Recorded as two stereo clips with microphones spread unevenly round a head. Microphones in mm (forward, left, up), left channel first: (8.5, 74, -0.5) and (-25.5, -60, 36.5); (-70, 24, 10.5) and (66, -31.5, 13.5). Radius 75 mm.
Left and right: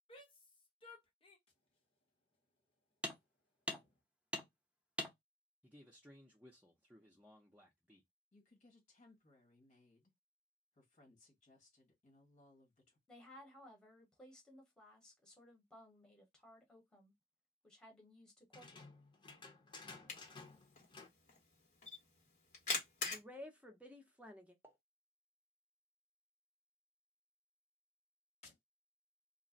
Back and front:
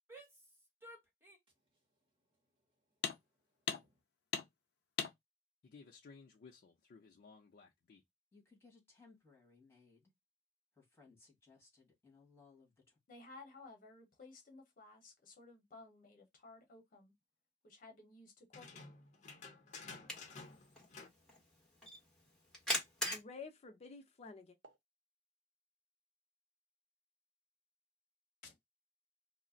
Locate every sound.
0.1 s a shout: 50° left, 1.4 m
1.5 s tapping: 35° left, 1.1 m
3.0 s hammering: 170° left, 0.6 m
5.6 s a man speaking: 170° left, 0.6 m
8.3 s a woman speaking: 85° left, 1.7 m
13.1 s a woman speaking: 150° left, 1.0 m
18.5 s a rattle: 120° left, 0.8 m
20.1 s a camera shutter: 75° left, 1.3 m
23.1 s a woman speaking: 160° left, 0.7 m
24.6 s a pop: 25° right, 0.6 m
28.4 s tapping: 120° left, 1.0 m